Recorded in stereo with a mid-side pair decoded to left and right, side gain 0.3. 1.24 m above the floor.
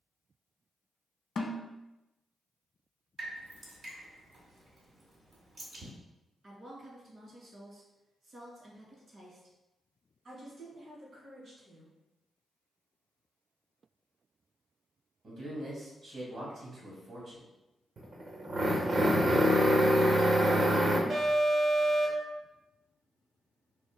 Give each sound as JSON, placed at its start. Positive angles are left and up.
{"t": 1.4, "sound": "a snare drum", "azimuth_deg": 60, "distance_m": 0.8}
{"t": 3.2, "sound": "dripping", "azimuth_deg": -65, "distance_m": 1.8}
{"t": 6.4, "sound": "a woman speaking", "azimuth_deg": -55, "distance_m": 1.7}
{"t": 10.2, "sound": "a woman speaking", "azimuth_deg": -60, "distance_m": 1.9}
{"t": 15.2, "sound": "a man speaking", "azimuth_deg": -65, "distance_m": 2.0}
{"t": 18.0, "sound": "a drill", "azimuth_deg": -55, "distance_m": 0.8}
{"t": 21.1, "sound": "an alarm", "azimuth_deg": -55, "distance_m": 1.2}